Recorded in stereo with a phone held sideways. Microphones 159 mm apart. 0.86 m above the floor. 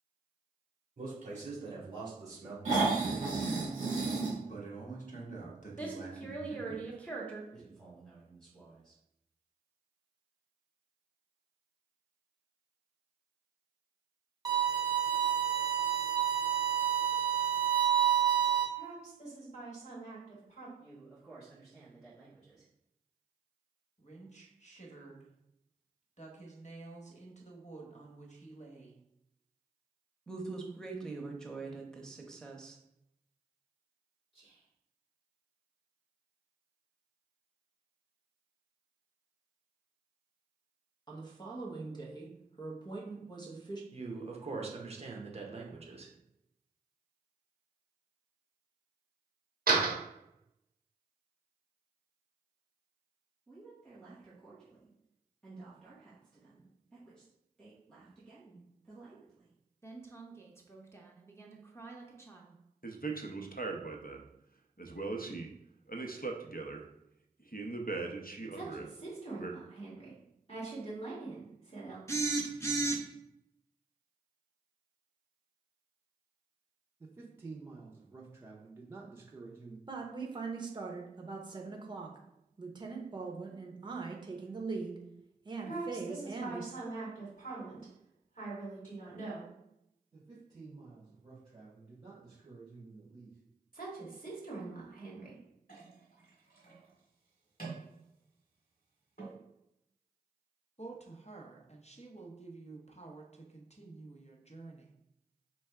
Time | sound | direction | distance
1.0 | a man speaking | 60° right (ahead or behind) | 1.9 m
2.6 | snoring | 50° right (ahead or behind) | 2 m
4.4 | a man speaking | 55° left (ahead or behind) | 1.2 m
5.8 | a woman speaking | 10° left (ahead or behind) | 1.0 m
7.5 | a man speaking | centre (ahead or behind) | 2.5 m
14.4 | a violin | 20° right (ahead or behind) | 0.8 m
18.8 | a woman speaking | 45° left (ahead or behind) | 2 m
20.8 | a man speaking | 5° left (ahead or behind) | 1.7 m
24.0 | a woman speaking | 45° left (ahead or behind) | 1.0 m
30.3 | a woman speaking | 5° left (ahead or behind) | 0.8 m
34.3 | whispering | 35° left (ahead or behind) | 2.0 m
41.1 | a woman speaking | 25° left (ahead or behind) | 1.0 m
43.9 | a man speaking | 40° right (ahead or behind) | 0.9 m
49.7 | a door slam | 70° right (ahead or behind) | 1.2 m
53.5 | a woman speaking | 5° left (ahead or behind) | 1.3 m
59.8 | a woman speaking | 15° left (ahead or behind) | 0.7 m
62.8 | a man speaking | 65° left (ahead or behind) | 0.6 m
68.5 | a woman speaking | 40° left (ahead or behind) | 1.7 m
72.1 | a phone buzzing | 15° left (ahead or behind) | 0.7 m
77.0 | a man speaking | 15° right (ahead or behind) | 0.6 m
79.9 | a woman speaking | 30° right (ahead or behind) | 0.7 m
85.6 | a woman speaking | 55° left (ahead or behind) | 2 m
90.1 | a man speaking | 20° right (ahead or behind) | 2.5 m
93.7 | a woman speaking | 65° left (ahead or behind) | 1.4 m
95.7 | a clink | 60° left (ahead or behind) | 1.8 m
100.8 | a woman speaking | 45° left (ahead or behind) | 0.6 m